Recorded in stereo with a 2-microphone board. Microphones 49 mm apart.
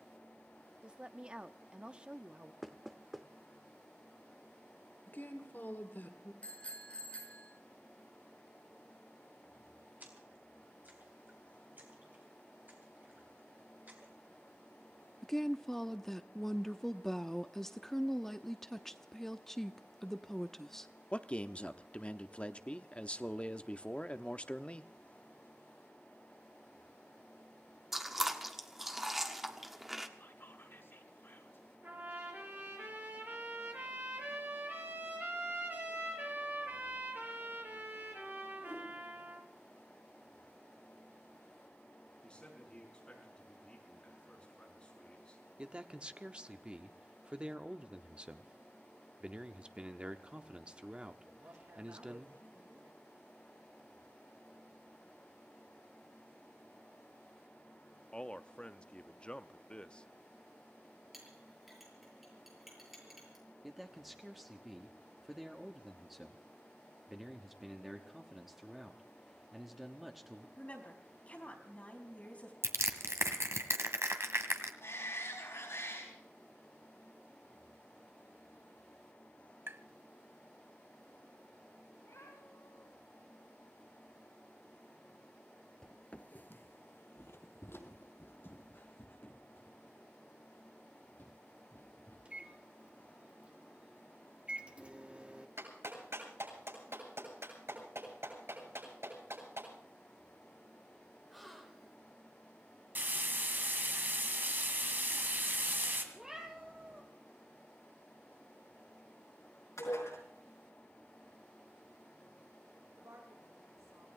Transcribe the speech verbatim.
Just let me out, and I'll show you how. Gang followed that. Again followed that wonderful bow as the colonel lightly touched the pale cheek of the poetess. What game's up? Demanded Fledgeby, as slowly as before, and more sternly. Yet that can scarcely be, for they are older than himself. Veneering has been in their confidence throughout, and has done all our friends gave a jump at this. Yet that can scarcely be, for they are older than himself. Veneering has been in their confidence throughout, and has done much to... Remember, cannot nine years of...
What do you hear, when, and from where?
0.8 s a woman speaking: 20° right (ahead or behind), 0.6 m
2.6 s knocking: 5° right (ahead or behind), 1.4 m
5.1 s a woman speaking: 45° left (ahead or behind), 1.9 m
6.4 s a bicycle bell: 25° left (ahead or behind), 5.5 m
10.0 s a splash: 40° right (ahead or behind), 3.5 m
15.2 s a woman speaking: 10° left (ahead or behind), 0.7 m
21.1 s a man speaking: 25° left (ahead or behind), 0.8 m
27.9 s chewing: 5° right (ahead or behind), 1.3 m
30.2 s whispering: 50° left (ahead or behind), 3 m
31.8 s a trumpet: 40° right (ahead or behind), 4 m
38.6 s a whoosh: 55° left (ahead or behind), 10 m
42.2 s a man speaking: 20° left (ahead or behind), 5.5 m
45.6 s a man speaking: 25° right (ahead or behind), 0.9 m
51.2 s a man speaking: 85° right, 5.5 m
58.1 s a man speaking: 20° left (ahead or behind), 0.5 m
61.1 s a clink: 5° right (ahead or behind), 6.5 m
63.6 s a man speaking: 5° right (ahead or behind), 1.2 m
70.6 s a woman speaking: 25° left (ahead or behind), 4.5 m
72.6 s crushing: 70° right (ahead or behind), 1.5 m
74.8 s a shout: 75° left (ahead or behind), 4 m
79.7 s tapping: 55° right (ahead or behind), 0.7 m
82.0 s a cat meowing: 85° left, 5.5 m
85.8 s footsteps: 15° left (ahead or behind), 0.8 m; by 92.2 s 40° left (ahead or behind), 5 m
92.2 s a microwave: 25° right (ahead or behind), 1.0 m
95.6 s a clap: 60° right (ahead or behind), 8 m
101.3 s a gasp: centre (ahead or behind), 2.5 m
103.0 s frying: 40° right (ahead or behind), 2.5 m
106.1 s a cat meowing: 15° right (ahead or behind), 3 m
109.8 s dishes clattering: 80° left, 5.5 m
113.0 s a woman speaking: 85° right, 8 m